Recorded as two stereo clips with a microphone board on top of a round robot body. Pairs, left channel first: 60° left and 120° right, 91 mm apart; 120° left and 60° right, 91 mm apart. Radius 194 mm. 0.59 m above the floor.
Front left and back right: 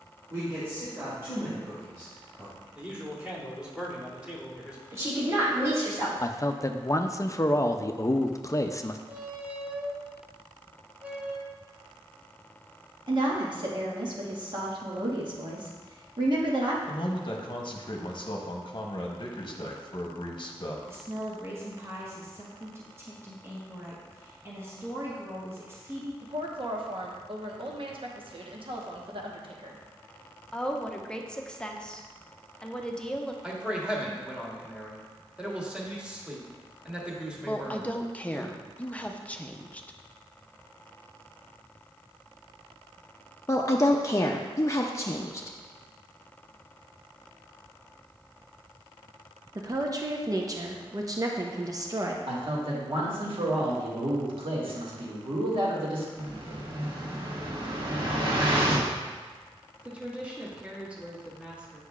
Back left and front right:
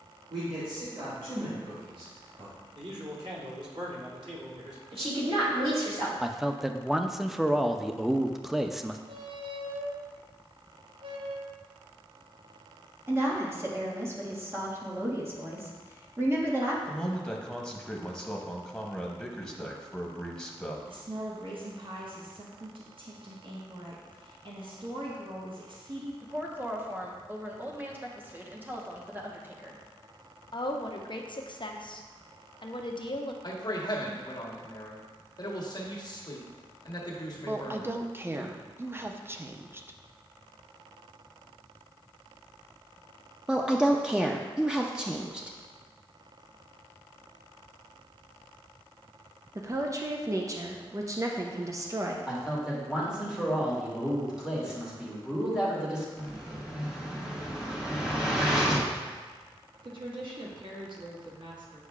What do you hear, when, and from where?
0.3 s a man speaking: 60° right, 2.5 m
2.8 s a man speaking: 40° right, 2.5 m
4.9 s a woman speaking: 65° right, 3 m
6.2 s a man speaking: 25° left, 0.6 m
9.1 s a squeak: 45° right, 1.0 m
13.1 s a woman speaking: 115° right, 1.6 m
16.9 s a man speaking: 35° left, 1.0 m
20.9 s a woman speaking: 60° right, 1.4 m
26.2 s a woman speaking: 125° right, 1.2 m
30.5 s a woman speaking: 140° left, 0.9 m
33.4 s a man speaking: 160° left, 1.5 m
37.5 s a woman speaking: 5° right, 0.8 m
43.5 s a woman speaking: 20° left, 0.7 m
49.5 s a woman speaking: 95° right, 0.9 m
52.3 s a man speaking: 140° right, 2 m
56.2 s an explosion: 140° right, 1.7 m
59.8 s a woman speaking: 45° right, 1.8 m